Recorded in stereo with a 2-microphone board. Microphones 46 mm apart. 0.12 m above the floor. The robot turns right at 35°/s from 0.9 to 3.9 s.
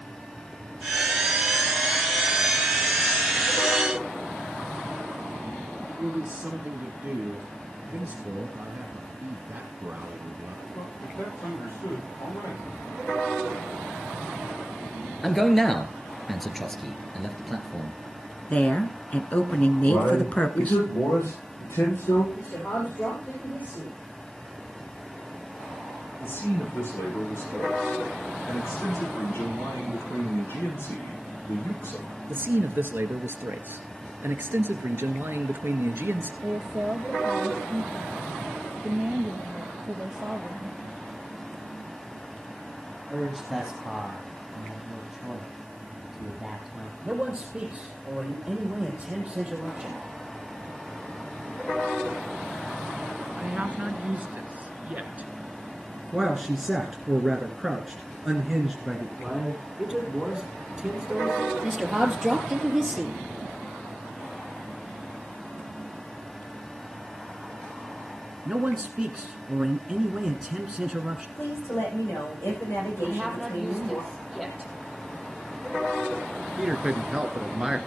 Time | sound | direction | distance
5.8 | a man speaking | 35° right (ahead or behind) | 4 m
10.7 | a man speaking | 65° left (ahead or behind) | 10 m
15.2 | a man speaking | 5° left (ahead or behind) | 2.0 m
18.5 | a woman speaking | 30° left (ahead or behind) | 1.2 m
19.9 | a man speaking | 65° left (ahead or behind) | 10 m
22.3 | a woman speaking | 45° left (ahead or behind) | 7 m
26.2 | a man speaking | 55° left (ahead or behind) | 7.5 m
32.3 | a man speaking | 50° right (ahead or behind) | 1.7 m
36.4 | a woman speaking | 15° right (ahead or behind) | 4 m
43.1 | a man speaking | 15° right (ahead or behind) | 4.5 m
47.0 | a man speaking | 15° right (ahead or behind) | 3.5 m
53.4 | a woman speaking | 30° right (ahead or behind) | 1.7 m
56.1 | a man speaking | 5° right (ahead or behind) | 1.9 m
59.2 | a man speaking | 15° right (ahead or behind) | 4.5 m
61.6 | a woman speaking | 5° right (ahead or behind) | 3.5 m
68.5 | a man speaking | 20° right (ahead or behind) | 1.2 m
71.4 | a woman speaking | 60° left (ahead or behind) | 9.5 m
73.0 | a woman speaking | 5° left (ahead or behind) | 4.5 m
76.6 | a man speaking | 20° right (ahead or behind) | 1.3 m